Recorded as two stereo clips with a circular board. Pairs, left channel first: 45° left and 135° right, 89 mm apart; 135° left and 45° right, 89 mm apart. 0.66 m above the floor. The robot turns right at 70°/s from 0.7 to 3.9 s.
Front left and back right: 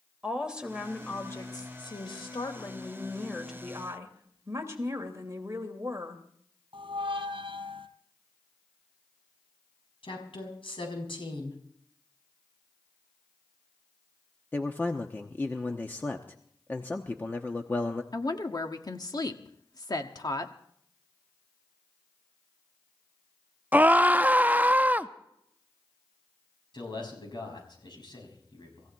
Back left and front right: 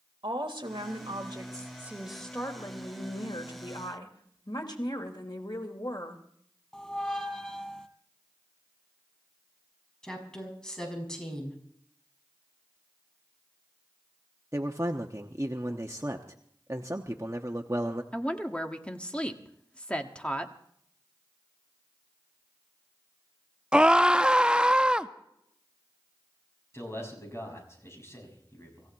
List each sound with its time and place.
0.2 s a woman speaking: 55° right, 3 m; by 6.2 s 170° left, 3 m
6.7 s a squeak: 145° right, 1.8 m
10.0 s a woman speaking: 50° left, 5 m
14.5 s a man speaking: 10° right, 1.0 m
18.1 s a woman speaking: 60° left, 1.3 m
23.7 s a scream: 110° right, 0.5 m
26.7 s a man speaking: 75° left, 6 m